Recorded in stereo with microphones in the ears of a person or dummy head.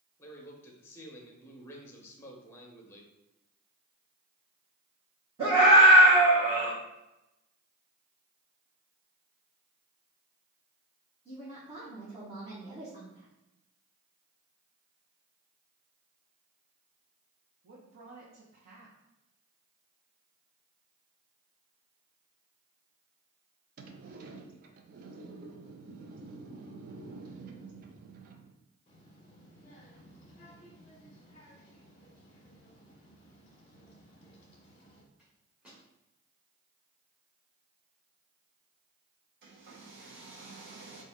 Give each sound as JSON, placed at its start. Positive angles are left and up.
{"t": 0.2, "sound": "a man speaking", "side_deg": 15, "distance_m": 0.9}
{"t": 5.4, "sound": "a scream", "side_deg": -25, "distance_m": 1.4}
{"t": 11.2, "sound": "a woman speaking", "side_deg": -25, "distance_m": 1.1}
{"t": 17.6, "sound": "a woman speaking", "side_deg": -55, "distance_m": 0.9}
{"t": 23.8, "sound": "a sliding door", "side_deg": -55, "distance_m": 0.6}
{"t": 28.9, "sound": "a child speaking", "side_deg": 30, "distance_m": 0.9}
{"t": 35.2, "sound": "a microwave", "side_deg": -5, "distance_m": 1.3}
{"t": 39.4, "sound": "a hair dryer", "side_deg": -65, "distance_m": 0.9}